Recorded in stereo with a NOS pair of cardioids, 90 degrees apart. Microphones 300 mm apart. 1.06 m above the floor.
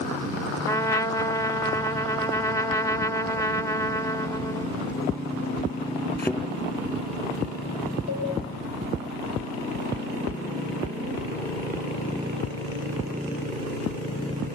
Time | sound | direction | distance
0.7 | a trumpet | 10° left | 0.9 m
6.2 | a thud | 10° left | 3 m
8.1 | a cowbell | 50° left | 6.5 m